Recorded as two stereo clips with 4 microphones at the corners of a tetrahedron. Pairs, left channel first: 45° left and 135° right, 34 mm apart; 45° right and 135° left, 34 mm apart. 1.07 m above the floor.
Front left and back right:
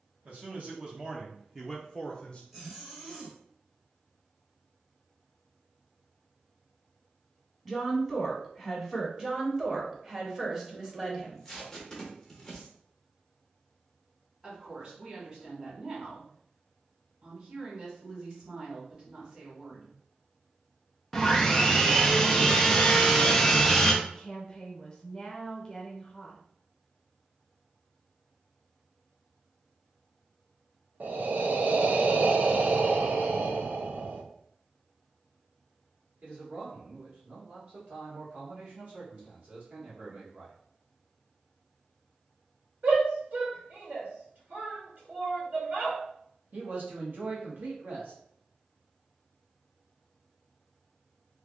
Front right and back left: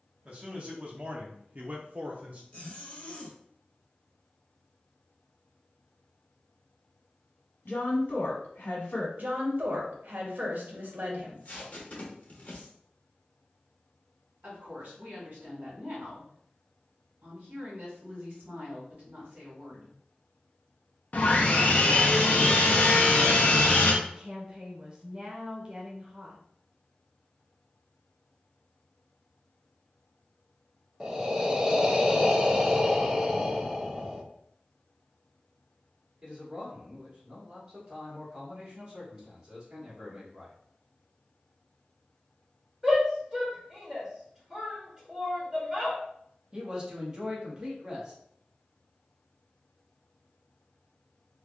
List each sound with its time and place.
0.2 s a man speaking: 170° right, 1.1 m; by 2.4 s 95° left, 0.6 m
2.5 s a zipper: 60° right, 0.9 m
7.7 s a woman speaking: 45° right, 1.4 m
9.2 s a woman speaking: 160° left, 1.2 m
11.2 s tape being pulled: 25° right, 1.1 m
14.4 s a woman speaking: 165° left, 1.8 m
21.1 s sawing: 30° right, 0.6 m
24.0 s a woman speaking: 90° left, 0.8 m
31.0 s breathing: 160° right, 0.5 m
36.2 s a man speaking: 165° right, 1.8 m
42.8 s a shout: 155° right, 1.8 m
46.5 s a man speaking: 160° right, 1.1 m